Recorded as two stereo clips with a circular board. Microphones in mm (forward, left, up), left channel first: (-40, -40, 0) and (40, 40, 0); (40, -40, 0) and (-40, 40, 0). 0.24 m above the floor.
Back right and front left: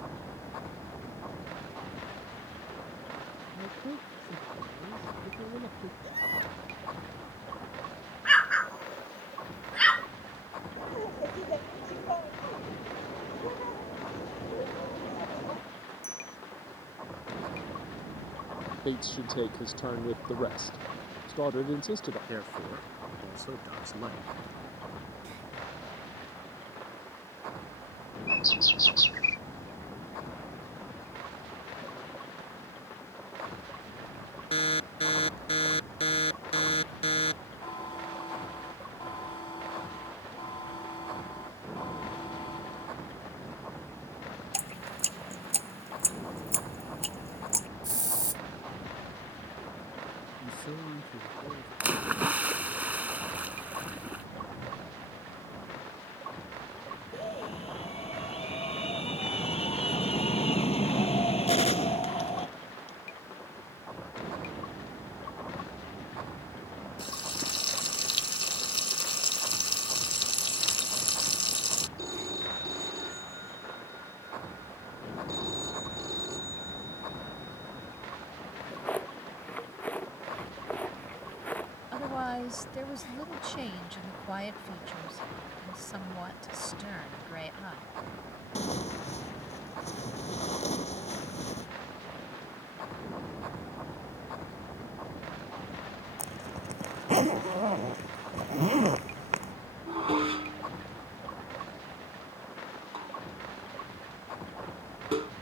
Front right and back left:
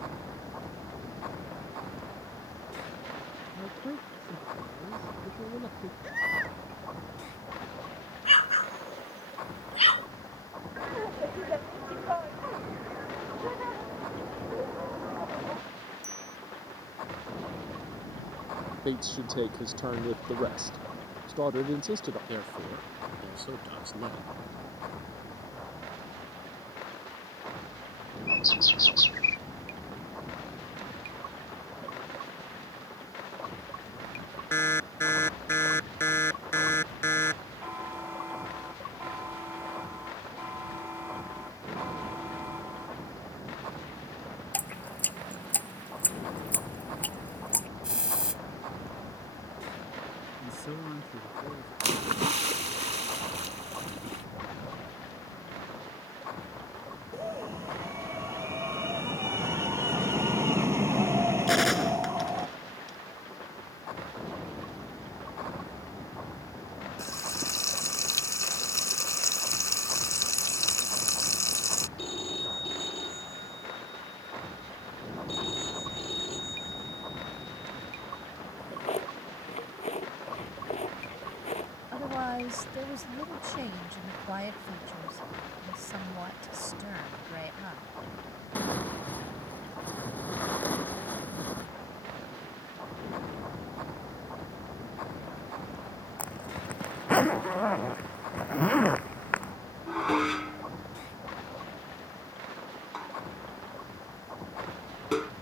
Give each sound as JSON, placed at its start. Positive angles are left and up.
{"t": 3.5, "sound": "a man speaking", "azimuth_deg": 35}
{"t": 6.0, "sound": "a baby crying", "azimuth_deg": 55}
{"t": 8.2, "sound": "an explosion", "azimuth_deg": -55}
{"t": 10.8, "sound": "laughter", "azimuth_deg": -150}
{"t": 16.0, "sound": "a bicycle bell", "azimuth_deg": -160}
{"t": 18.8, "sound": "a man speaking", "azimuth_deg": 180}
{"t": 22.3, "sound": "a man speaking", "azimuth_deg": 105}
{"t": 28.3, "sound": "a bird", "azimuth_deg": -90}
{"t": 34.5, "sound": "an alarm", "azimuth_deg": -110}
{"t": 37.6, "sound": "a buzzer", "azimuth_deg": -160}
{"t": 44.5, "sound": "dripping", "azimuth_deg": 30}
{"t": 47.8, "sound": "a hiss", "azimuth_deg": 60}
{"t": 50.4, "sound": "a man speaking", "azimuth_deg": -105}
{"t": 51.8, "sound": "a splash", "azimuth_deg": 120}
{"t": 57.1, "sound": "a scream", "azimuth_deg": -160}
{"t": 61.5, "sound": "a gunshot", "azimuth_deg": -135}
{"t": 67.0, "sound": "frying", "azimuth_deg": -105}
{"t": 72.0, "sound": "a phone ringing", "azimuth_deg": -15}
{"t": 78.4, "sound": "a drawer", "azimuth_deg": -60}
{"t": 81.9, "sound": "a woman speaking", "azimuth_deg": 145}
{"t": 88.5, "sound": "tearing paper", "azimuth_deg": -120}
{"t": 96.2, "sound": "a zipper", "azimuth_deg": 30}
{"t": 99.9, "sound": "dishes clattering", "azimuth_deg": 50}